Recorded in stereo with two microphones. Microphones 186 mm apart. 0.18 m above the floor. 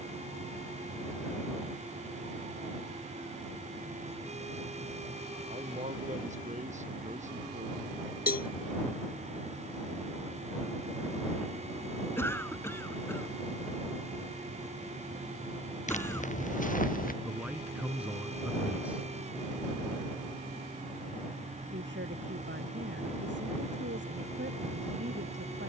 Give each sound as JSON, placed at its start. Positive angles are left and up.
{"t": 5.5, "sound": "a man speaking", "side_deg": -40}
{"t": 8.3, "sound": "a cowbell", "side_deg": 60}
{"t": 12.2, "sound": "a cough", "side_deg": 15}
{"t": 15.9, "sound": "footsteps", "side_deg": 40}
{"t": 17.2, "sound": "a man speaking", "side_deg": -10}
{"t": 21.7, "sound": "a woman speaking", "side_deg": -80}